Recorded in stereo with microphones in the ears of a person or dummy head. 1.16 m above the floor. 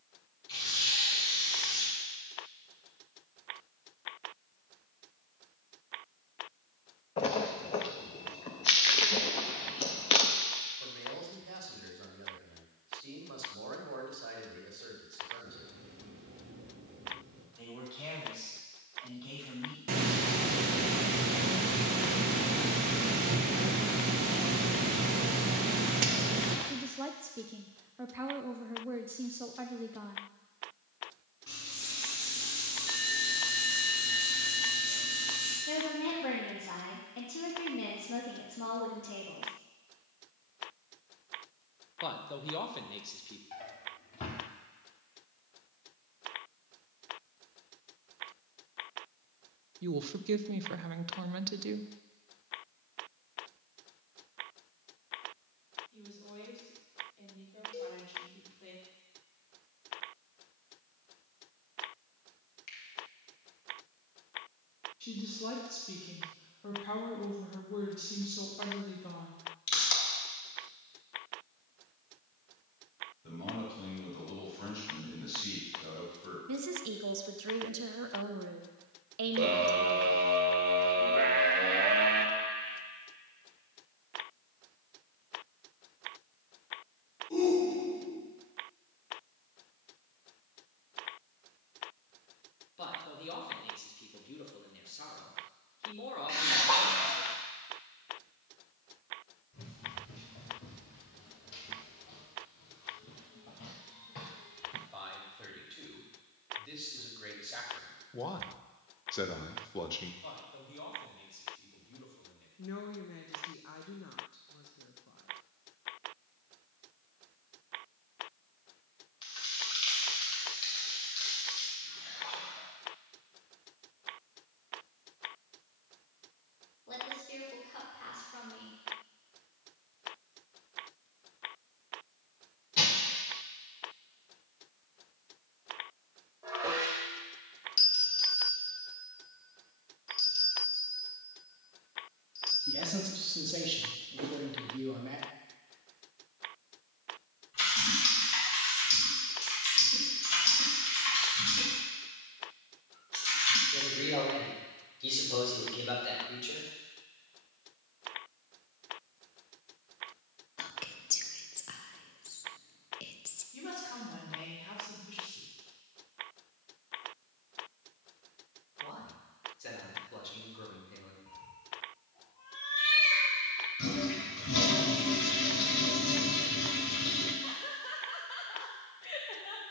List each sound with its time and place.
0.5 s tearing paper: 20° left (ahead or behind), 2.5 m
7.2 s a splash: 30° left (ahead or behind), 0.8 m
10.8 s a man speaking: 70° right (ahead or behind), 1.9 m
15.5 s a sliding door: 60° right (ahead or behind), 1.6 m
17.6 s a man speaking: 25° left (ahead or behind), 5 m
19.9 s a hiss: 45° right (ahead or behind), 1.2 m
26.7 s a woman speaking: 10° right (ahead or behind), 0.5 m
31.5 s a dropped coin: 20° left (ahead or behind), 4 m
35.7 s a woman speaking: 70° left (ahead or behind), 1.4 m
42.0 s a man speaking: 25° left (ahead or behind), 0.8 m
43.5 s a drawer: 40° left (ahead or behind), 1.3 m
49.8 s a woman speaking: 65° right (ahead or behind), 0.5 m
55.9 s a woman speaking: 40° left (ahead or behind), 3.5 m
57.7 s a cowbell: 45° left (ahead or behind), 3 m
62.7 s a finger snap: 55° left (ahead or behind), 1.8 m
65.0 s a woman speaking: 40° left (ahead or behind), 1.9 m
69.7 s a pop: 75° left (ahead or behind), 2.5 m
73.2 s a man speaking: 55° left (ahead or behind), 5 m
76.5 s a woman speaking: 80° right, 1.1 m
79.4 s a scream: 50° right (ahead or behind), 1.4 m
87.3 s a shout: 20° left (ahead or behind), 5 m
92.8 s a man speaking: 45° left (ahead or behind), 2 m
96.3 s a splash: 15° left (ahead or behind), 4.5 m
99.5 s running footsteps: 55° left (ahead or behind), 4 m; by 104.8 s 30° left (ahead or behind), 1.3 m
104.9 s a man speaking: 5° right (ahead or behind), 2.5 m
108.1 s a man speaking: 20° left (ahead or behind), 0.7 m
110.2 s a man speaking: 75° left (ahead or behind), 2.5 m
112.6 s a woman speaking: 75° left (ahead or behind), 0.7 m
119.2 s a crack: 30° left (ahead or behind), 2.5 m
121.8 s a splash: 40° left (ahead or behind), 4.5 m
126.9 s a woman speaking: 50° left (ahead or behind), 4.5 m
132.8 s crushing: 50° left (ahead or behind), 3.5 m
136.4 s dishes clattering: 15° right (ahead or behind), 1.5 m
137.8 s a doorbell: 45° left (ahead or behind), 3 m
142.7 s a man speaking: 25° right (ahead or behind), 1.9 m
144.2 s a thud: 30° right (ahead or behind), 0.9 m
147.5 s typing on a keyboard: 40° left (ahead or behind), 4 m
153.7 s a man speaking: 45° left (ahead or behind), 5 m
160.6 s whispering: 40° left (ahead or behind), 0.7 m
163.5 s a woman speaking: 70° left (ahead or behind), 2.5 m
168.8 s a man speaking: 60° left (ahead or behind), 3 m
171.3 s a cat meowing: 30° left (ahead or behind), 3.5 m
173.8 s a toilet flushing: 70° left (ahead or behind), 2.5 m
177.4 s laughter: 35° left (ahead or behind), 2.5 m